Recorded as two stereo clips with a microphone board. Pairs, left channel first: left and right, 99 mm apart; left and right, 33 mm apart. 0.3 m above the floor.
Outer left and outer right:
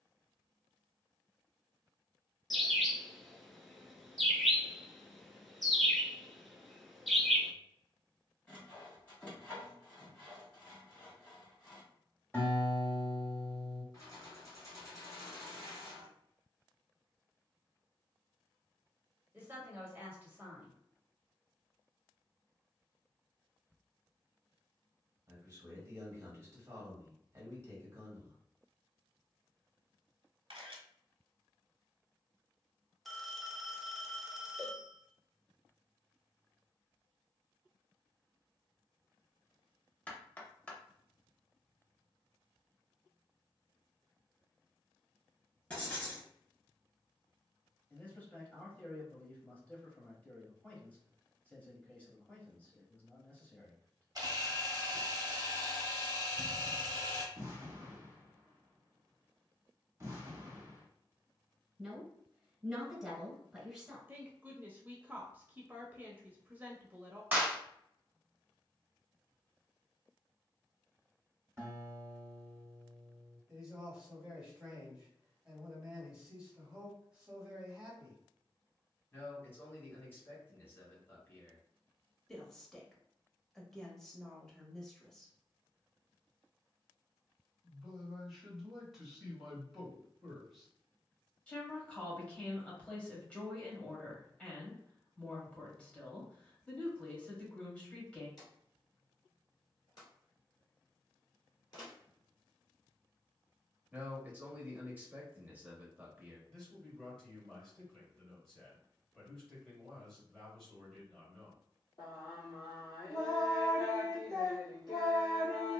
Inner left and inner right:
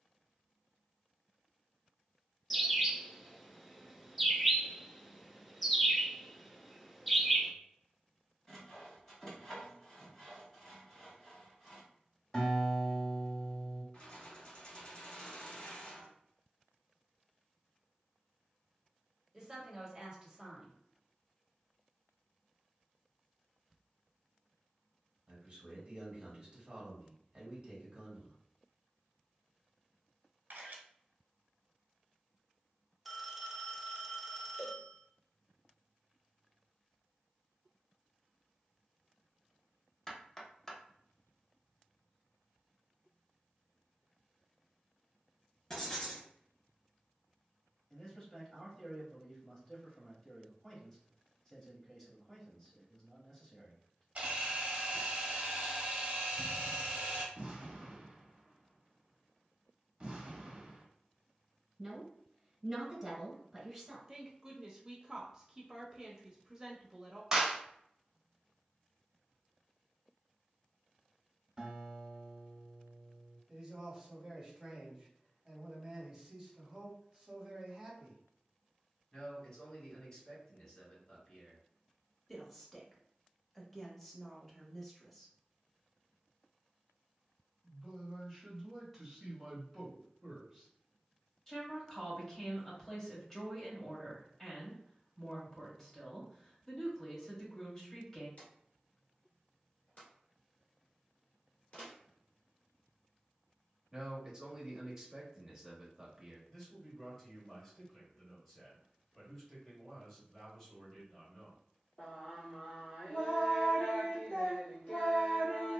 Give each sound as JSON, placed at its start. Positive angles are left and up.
{"t": 2.5, "sound": "a bird", "side_deg": 0, "distance_m": 0.6}
{"t": 8.5, "sound": "sawing", "side_deg": 20, "distance_m": 1.9}
{"t": 12.3, "sound": "a guitar", "side_deg": 20, "distance_m": 1.5}
{"t": 13.9, "sound": "keys jangling", "side_deg": 35, "distance_m": 1.7}
{"t": 19.3, "sound": "a woman speaking", "side_deg": -20, "distance_m": 1.3}
{"t": 25.3, "sound": "a man speaking", "side_deg": -30, "distance_m": 1.6}
{"t": 30.5, "sound": "a camera shutter", "side_deg": -75, "distance_m": 1.1}
{"t": 33.0, "sound": "a phone ringing", "side_deg": 0, "distance_m": 0.6}
{"t": 34.6, "sound": "a cowbell", "side_deg": 50, "distance_m": 1.8}
{"t": 40.1, "sound": "knocking", "side_deg": 15, "distance_m": 0.7}
{"t": 45.7, "sound": "writing", "side_deg": 20, "distance_m": 1.6}
{"t": 47.9, "sound": "a man speaking", "side_deg": 20, "distance_m": 1.3}
{"t": 54.1, "sound": "a camera shutter", "side_deg": -40, "distance_m": 1.1}
{"t": 57.4, "sound": "an explosion", "side_deg": -30, "distance_m": 1.3}
{"t": 61.8, "sound": "a woman speaking", "side_deg": -5, "distance_m": 1.6}
{"t": 64.1, "sound": "a woman speaking", "side_deg": -20, "distance_m": 0.9}
{"t": 67.3, "sound": "a clap", "side_deg": -20, "distance_m": 0.9}
{"t": 71.6, "sound": "a guitar", "side_deg": -25, "distance_m": 1.7}
{"t": 73.5, "sound": "a man speaking", "side_deg": -10, "distance_m": 1.7}
{"t": 79.1, "sound": "a man speaking", "side_deg": 25, "distance_m": 1.9}
{"t": 82.3, "sound": "a woman speaking", "side_deg": 5, "distance_m": 0.9}
{"t": 87.6, "sound": "a man speaking", "side_deg": -5, "distance_m": 1.7}
{"t": 91.5, "sound": "a woman speaking", "side_deg": 15, "distance_m": 1.6}
{"t": 98.4, "sound": "a drawer", "side_deg": 50, "distance_m": 1.9}
{"t": 103.9, "sound": "a man speaking", "side_deg": -20, "distance_m": 1.1}
{"t": 106.5, "sound": "a man speaking", "side_deg": 10, "distance_m": 1.6}
{"t": 112.0, "sound": "singing", "side_deg": 40, "distance_m": 1.7}